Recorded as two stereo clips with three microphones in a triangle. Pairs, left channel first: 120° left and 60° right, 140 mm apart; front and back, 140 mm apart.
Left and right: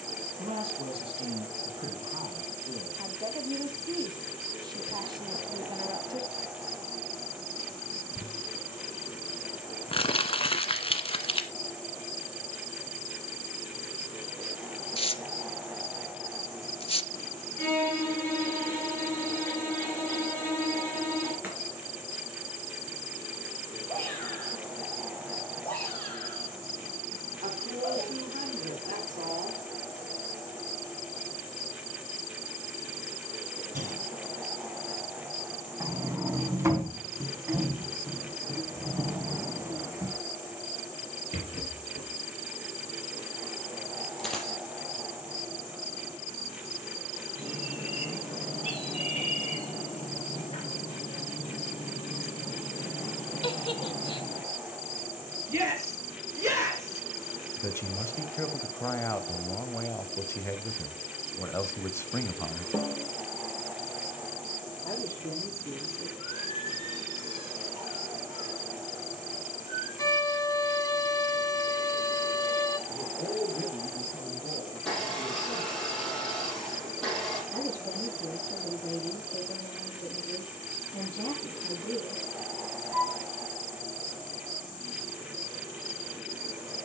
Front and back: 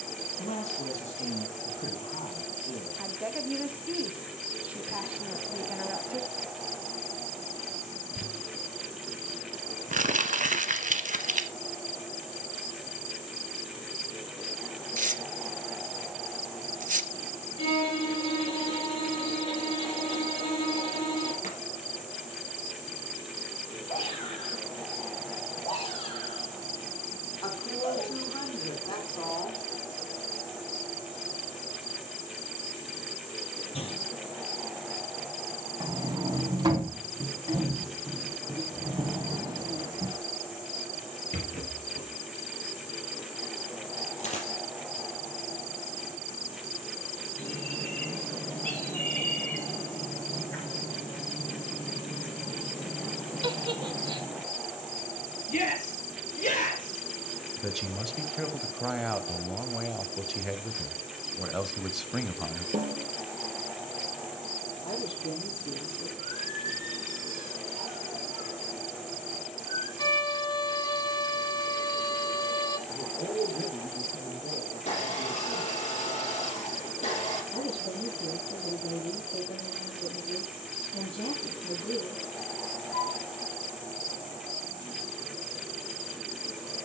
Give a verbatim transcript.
You asked where Justine could have hide, where? I'd better be with me, she passionately interrupted. Yes! Yes! But she must be careful to cry out a long way off what she had with her, or else he would spring upon her. I was going through it. Already become bored. I was going through it, little baby, said the man gently, and Jackie, my dear.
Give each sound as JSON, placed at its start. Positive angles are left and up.
{"t": 0.4, "sound": "a man speaking", "azimuth_deg": -20, "distance_m": 3.0}
{"t": 3.0, "sound": "a woman speaking", "azimuth_deg": -105, "distance_m": 1.4}
{"t": 8.2, "sound": "crumpling", "azimuth_deg": 165, "distance_m": 0.8}
{"t": 15.0, "sound": "tearing paper", "azimuth_deg": 165, "distance_m": 0.6}
{"t": 17.6, "sound": "a violin", "azimuth_deg": 45, "distance_m": 5.0}
{"t": 21.4, "sound": "chopping", "azimuth_deg": 15, "distance_m": 4.5}
{"t": 23.9, "sound": "a shout", "azimuth_deg": 40, "distance_m": 7.0}
{"t": 27.4, "sound": "a woman speaking", "azimuth_deg": -50, "distance_m": 2.5}
{"t": 33.7, "sound": "a clunk", "azimuth_deg": -45, "distance_m": 0.9}
{"t": 35.8, "sound": "a sliding door", "azimuth_deg": -130, "distance_m": 1.6}
{"t": 41.3, "sound": "a rattle", "azimuth_deg": 150, "distance_m": 3.0}
{"t": 44.2, "sound": "a dropped coin", "azimuth_deg": 30, "distance_m": 3.5}
{"t": 47.4, "sound": "a bird", "azimuth_deg": 75, "distance_m": 4.5}
{"t": 53.4, "sound": "a giggle", "azimuth_deg": 145, "distance_m": 0.8}
{"t": 55.5, "sound": "a shout", "azimuth_deg": 10, "distance_m": 4.5}
{"t": 57.6, "sound": "a man speaking", "azimuth_deg": 100, "distance_m": 1.0}
{"t": 62.7, "sound": "a snare drum", "azimuth_deg": -170, "distance_m": 3.0}
{"t": 64.8, "sound": "a woman speaking", "azimuth_deg": 50, "distance_m": 7.5}
{"t": 66.2, "sound": "singing", "azimuth_deg": -10, "distance_m": 4.5}
{"t": 70.0, "sound": "a violin", "azimuth_deg": 55, "distance_m": 0.7}
{"t": 72.9, "sound": "a man speaking", "azimuth_deg": 60, "distance_m": 4.0}
{"t": 74.8, "sound": "a blender", "azimuth_deg": 35, "distance_m": 6.0}
{"t": 77.5, "sound": "a woman speaking", "azimuth_deg": 50, "distance_m": 7.0}
{"t": 82.9, "sound": "a flute", "azimuth_deg": 20, "distance_m": 4.5}